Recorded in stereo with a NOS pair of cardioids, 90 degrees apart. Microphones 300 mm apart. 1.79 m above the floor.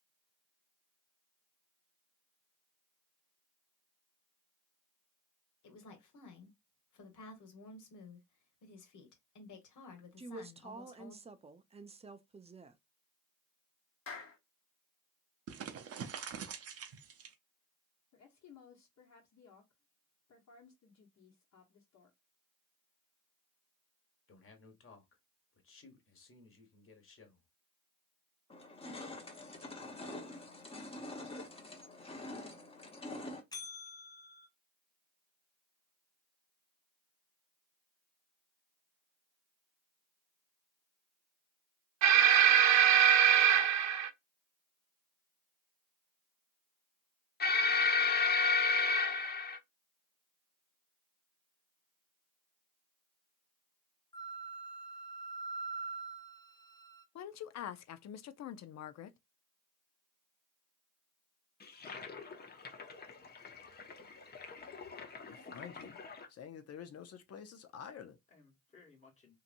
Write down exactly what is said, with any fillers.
It was like flying, for the path was worn smooth with his feet and baked hard with the sun. She was tall and supple and self-possessed. For Eskimos, perhaps the auk performs the duties of the stork. Don't have no talk, but shoot as soon as you can get a show. Why don't you ask after Mister Thornton, Margaret? I find you saying that there is no such place as Ireland. I am very much in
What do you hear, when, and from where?
5.6 s a woman speaking: 70° left, 1.4 m
10.2 s a woman speaking: 20° right, 0.5 m
14.1 s a clap: 45° left, 1.2 m
15.5 s crumpling: 50° right, 0.7 m
18.1 s a woman speaking: 55° left, 1.2 m
24.3 s a man speaking: 40° left, 1.4 m
28.5 s crushing: 20° left, 0.9 m
33.5 s a bell: 15° left, 0.8 m
42.0 s an alarm: 60° right, 0.5 m
47.4 s an alarm: 30° left, 0.6 m
54.1 s a flute: 15° left, 0.7 m
57.1 s a woman speaking: 55° left, 0.5 m
61.6 s a toilet flushing: 30° left, 0.7 m
65.3 s a man speaking: 50° left, 0.6 m
68.3 s a man speaking: 20° left, 1.4 m